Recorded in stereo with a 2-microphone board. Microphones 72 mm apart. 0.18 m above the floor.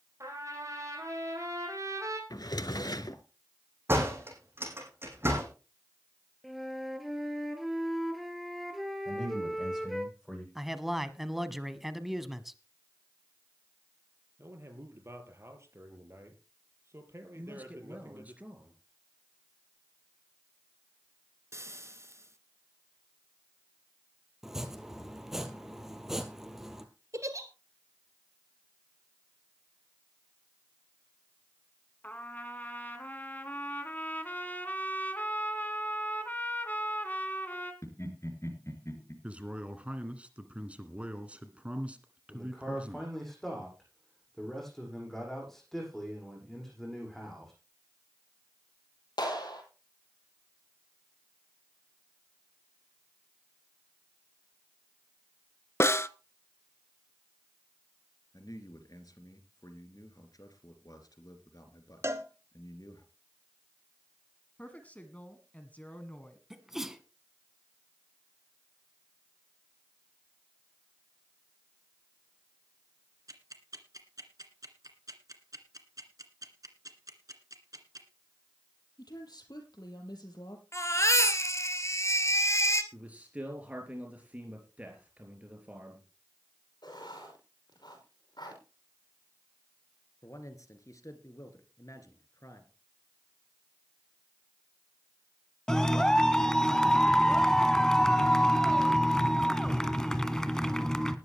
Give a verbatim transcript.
And you would answer me for you. I had light and luxury and amusements. No one had moved about the house during the night, so apparently you there had been nothing well to strong. His Royal Highness, the Prince of Wales, had promised to be present. When the car finally stopped, the rest of them got out stiffly and went into the new house. I knew you would answer me, for you knew how dreadful it was to live without my butt, and you knew how... Perfect signal and zero noise. He turned swiftly on Missus Locke. He was still harping on the theme of death coming to the farm. For one instant, he stood bewildered, imagining a crime.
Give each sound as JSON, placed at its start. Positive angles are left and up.
{"t": 0.2, "sound": "a trumpet", "side_deg": -45, "distance_m": 4.5}
{"t": 2.3, "sound": "a drawer", "side_deg": 65, "distance_m": 1.0}
{"t": 3.9, "sound": "a door slam", "side_deg": -35, "distance_m": 6.0}
{"t": 6.4, "sound": "a flute", "side_deg": 0, "distance_m": 1.6}
{"t": 9.1, "sound": "a man speaking", "side_deg": -5, "distance_m": 9.0}
{"t": 10.6, "sound": "a man speaking", "side_deg": -5, "distance_m": 1.0}
{"t": 14.4, "sound": "a man speaking", "side_deg": -40, "distance_m": 3.0}
{"t": 17.4, "sound": "a man speaking", "side_deg": -20, "distance_m": 3.0}
{"t": 21.5, "sound": "frying", "side_deg": -40, "distance_m": 1.4}
{"t": 24.4, "sound": "chopping", "side_deg": -5, "distance_m": 1.8}
{"t": 27.1, "sound": "a giggle", "side_deg": -45, "distance_m": 1.6}
{"t": 32.0, "sound": "a trumpet", "side_deg": 25, "distance_m": 1.7}
{"t": 37.8, "sound": "laughter", "side_deg": 45, "distance_m": 3.5}
{"t": 39.2, "sound": "a man speaking", "side_deg": -20, "distance_m": 1.5}
{"t": 42.3, "sound": "a man speaking", "side_deg": 5, "distance_m": 7.5}
{"t": 49.2, "sound": "a clap", "side_deg": 75, "distance_m": 3.5}
{"t": 55.8, "sound": "a snare drum", "side_deg": 40, "distance_m": 0.6}
{"t": 58.3, "sound": "a man speaking", "side_deg": 60, "distance_m": 3.0}
{"t": 62.0, "sound": "a cowbell", "side_deg": -40, "distance_m": 1.5}
{"t": 64.6, "sound": "a woman speaking", "side_deg": 20, "distance_m": 1.5}
{"t": 66.5, "sound": "a sneeze", "side_deg": -5, "distance_m": 1.7}
{"t": 73.3, "sound": "ticking", "side_deg": -55, "distance_m": 1.9}
{"t": 79.0, "sound": "a woman speaking", "side_deg": 75, "distance_m": 4.5}
{"t": 80.7, "sound": "a baby crying", "side_deg": 45, "distance_m": 1.5}
{"t": 82.9, "sound": "a man speaking", "side_deg": -20, "distance_m": 3.5}
{"t": 86.8, "sound": "writing", "side_deg": 85, "distance_m": 5.5}
{"t": 90.2, "sound": "a man speaking", "side_deg": 50, "distance_m": 2.5}
{"t": 95.7, "sound": "a clap", "side_deg": 10, "distance_m": 1.0}